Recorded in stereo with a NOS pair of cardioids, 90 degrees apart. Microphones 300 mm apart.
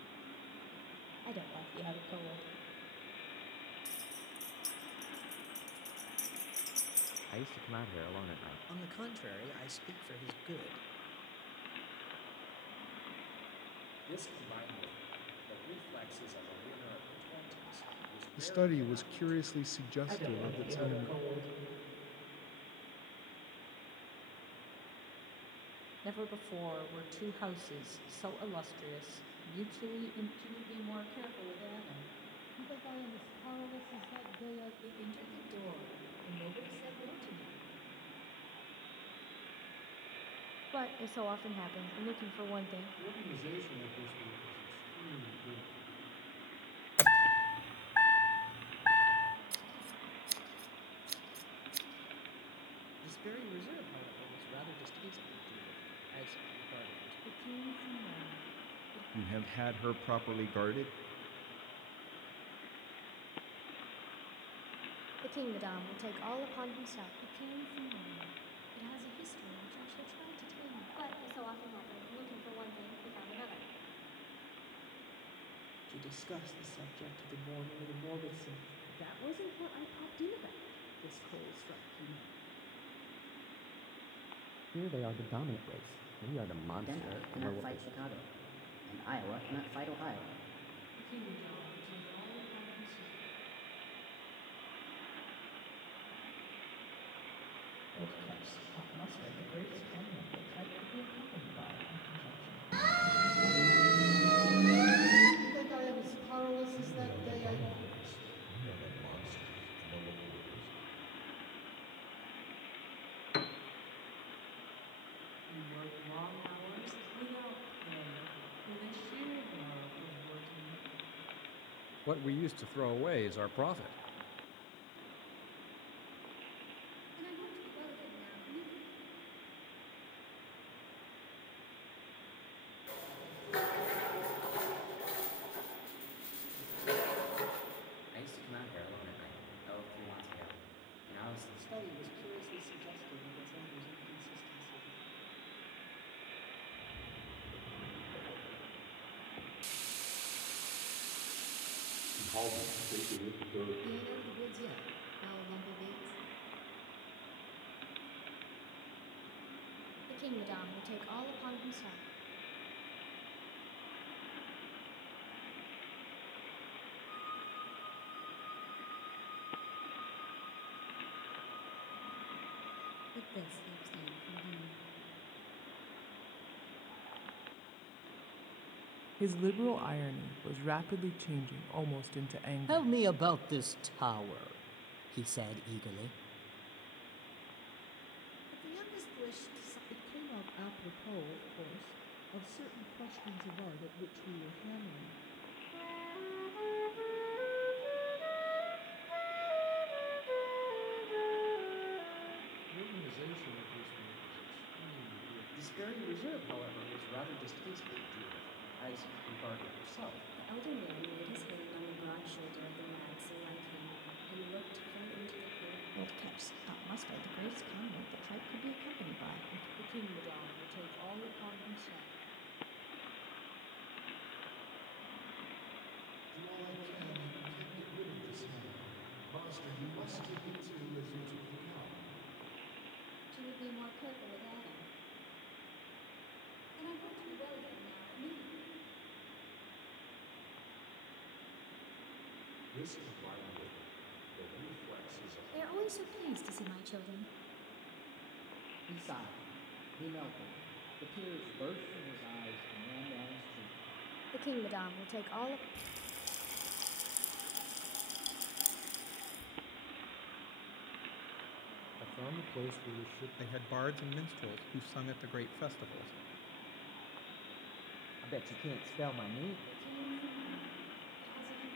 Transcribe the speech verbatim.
I don't like you have a cold. I used to come out here alone at night. On the contrary, I speak for his good. This combined with the reflexes of a winner of the twenties. The study was curiously suggestive of its own. Never before were two houses so illustrious, mutually. And she would be more careful with Adam. The guy in his powerless as that day as they entered the door, and nobody said no to me. But, as so often happens, I'm looking for one thing. The organization of this work is extremely good. This very reserve, however, was rather distasteful to her, as regarded the kings and men. You have had her properly guarded? The king, madame, will take all upon himself. The king's name. It has a history which I shall try to tell you. But, as so often happens, looking for one thing without another. To discuss the subject of the mourning of the Morganson. That wasn't what I popped in about. This cold struck you. Here they are the dominant race. We are the monster. Denver cannot fight Chicago. And Iowa cannot fight Ohio. The king will take all upon himself. Both types of muscle are the greatest enemy that type could be accompanied by in conjunction. The guy was powerless as that day I noticed. We are the monsters and the warriors. You work long hours without pay, with a sheer love of working. What we used to throw away is our profit. The study was curiously suggestive of its owner's inconsistency. He called me. He ain't out of the woods yet. Now Lumber Bates. The king, madame, will take all upon himself. With this, he abstained from him. His liberal irony was rapidly changing almost into anger. Tell me about this tower, he said eagerly. But the youngest wished it came out apropos, of course, of certain questions of art at which we were hammering. Organization of this work is extremely good. This very reserve, however, was rather distasteful to her, as regarded herself. The elder man laid his hand on the broad shoulder of the lad so like him, and looked from into the court. Old Caps thought mustard the greatest convent the tribe could be accompanied by. The king, madame, will take all upon himself. Do all I can, you can't get rid of this man. Master, you must take it to as you took the cow. She would be more careful with Adam. And I want to be well again now, immediately. This combined with the reflexes of... They are always so pleased to see my children. He sighed. He knelt them. The tears burst from his eyes and ran down his cheek. The king, madame, will take all of... I found the place where the ship... They had bards and minstrels who sung at the great festivals. I bet you can't spell my name.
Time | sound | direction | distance
1.2 | a woman speaking | 15° right | 1.9 m
3.9 | keys jangling | 10° left | 1.7 m
7.3 | a man speaking | 70° left | 0.5 m
8.7 | a man speaking | straight ahead | 1.1 m
14.1 | a man speaking | 30° left | 3 m
18.4 | a man speaking | 45° left | 0.5 m
20.1 | a woman speaking | 30° right | 7.5 m
26.0 | a woman speaking | 15° right | 2 m
30.4 | a woman speaking | 5° right | 3 m
32.6 | a man speaking | 15° left | 1.3 m
34.8 | a woman speaking | 30° right | 5 m
40.7 | a woman speaking | 15° right | 1.3 m
43.0 | a man speaking | 10° right | 3 m
47.0 | a chime | 5° left | 0.5 m
49.5 | scissors | 35° right | 0.6 m
53.0 | a woman speaking | 30° right | 1.6 m
57.2 | a woman speaking | 20° left | 1.7 m
59.1 | a man speaking | 50° right | 0.6 m
65.2 | a woman speaking | 10° right | 1.5 m
67.2 | a woman speaking | 50° right | 1.9 m
71.0 | a woman speaking | 10° left | 3.5 m
75.9 | a woman speaking | straight ahead | 2.5 m
78.9 | a woman speaking | 45° left | 1.1 m
84.7 | a man speaking | 5° right | 0.6 m
86.8 | a man speaking | 10° right | 2 m
91.0 | a woman speaking | 55° left | 9 m
97.9 | a woman speaking | 10° left | 7 m
102.7 | a siren | 30° right | 2 m
105.4 | a man speaking | 10° right | 5.5 m
106.8 | a man speaking | 35° right | 8 m
113.3 | a piano | 35° left | 0.7 m
115.5 | a woman speaking | 50° right | 3.5 m
122.1 | a man speaking | 40° left | 0.5 m
127.2 | a woman speaking | 45° right | 8.5 m
132.9 | a rattle | 40° left | 7.5 m
138.1 | a man speaking | 40° left | 4 m
141.6 | a man speaking | 15° right | 4 m
146.7 | a splash | 20° left | 3 m
149.6 | frying | 65° right | 0.5 m
152.2 | a man speaking | 20° right | 4 m
153.8 | a woman speaking | 55° right | 1.6 m
160.1 | a woman speaking | 65° right | 2 m
167.1 | a violin | 60° left | 9 m
173.2 | a woman speaking | 40° left | 2 m
179.2 | a woman speaking | 5° right | 0.6 m
182.7 | a man speaking | 15° right | 0.5 m
188.5 | a woman speaking | 65° left | 1.5 m
189.9 | a woman speaking | 35° left | 1.0 m
195.7 | a flute | 5° left | 1.1 m
202.7 | a man speaking | 55° right | 1.6 m
205.6 | a woman speaking | 10° left | 3.5 m
210.4 | a woman speaking | 45° right | 3 m
215.9 | a woman speaking | 60° right | 1.8 m
219.8 | a woman speaking | 20° right | 2 m
226.3 | a man speaking | 60° right | 7 m
233.3 | a woman speaking | 15° right | 2.5 m
236.8 | a woman speaking | 25° left | 7.5 m
242.7 | a man speaking | 35° right | 5.5 m
245.5 | a woman speaking | 60° right | 1.6 m
248.9 | a man speaking | 10° right | 2 m
254.3 | a woman speaking | 10° left | 0.8 m
255.8 | a pop | 40° left | 2.5 m
262.0 | a man speaking | 10° right | 0.9 m
263.4 | a man speaking | 40° left | 0.7 m
268.2 | a man speaking | 10° left | 0.8 m
269.7 | a woman speaking | 65° right | 6 m